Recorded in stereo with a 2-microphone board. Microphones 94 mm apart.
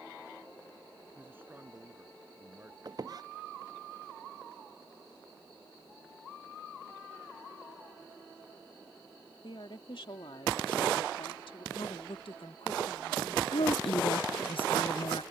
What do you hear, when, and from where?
1.1 s a man speaking: 20° right (ahead or behind)
2.9 s a squeak: 45° right (ahead or behind)
9.4 s a woman speaking: 65° left (ahead or behind)
11.8 s a woman speaking: 75° left (ahead or behind)
13.5 s a woman speaking: 80° left